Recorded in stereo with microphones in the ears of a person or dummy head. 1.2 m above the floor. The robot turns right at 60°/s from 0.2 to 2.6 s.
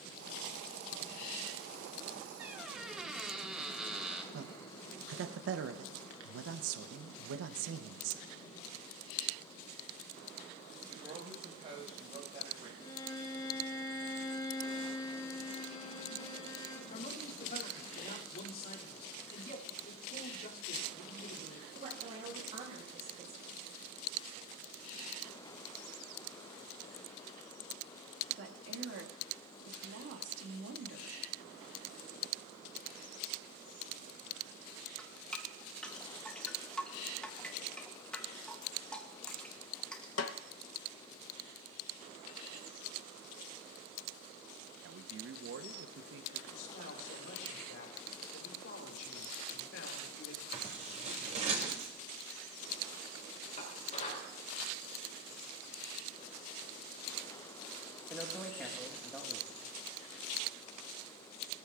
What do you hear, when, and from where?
2.4 s a squeak: 15° right (ahead or behind), 1.4 m; by 4.2 s 5° right (ahead or behind), 1.4 m
4.3 s a man speaking: 85° right, 0.8 m
10.8 s a woman speaking: 40° right (ahead or behind), 5.5 m
12.8 s a violin: 25° left (ahead or behind), 4.5 m
16.9 s a man speaking: 50° left (ahead or behind), 2.5 m
21.8 s a woman speaking: 40° right (ahead or behind), 5.5 m
28.4 s a woman speaking: 85° right, 2 m
35.0 s dripping: 5° left (ahead or behind), 1.2 m
40.2 s a snare drum: 85° left, 0.8 m
44.8 s a man speaking: 65° right (ahead or behind), 0.8 m
46.5 s a man speaking: 80° left, 3.5 m
50.5 s scissors: 40° right (ahead or behind), 2.5 m
53.6 s dishes clattering: 40° left (ahead or behind), 3.5 m
58.1 s a man speaking: centre (ahead or behind), 1.6 m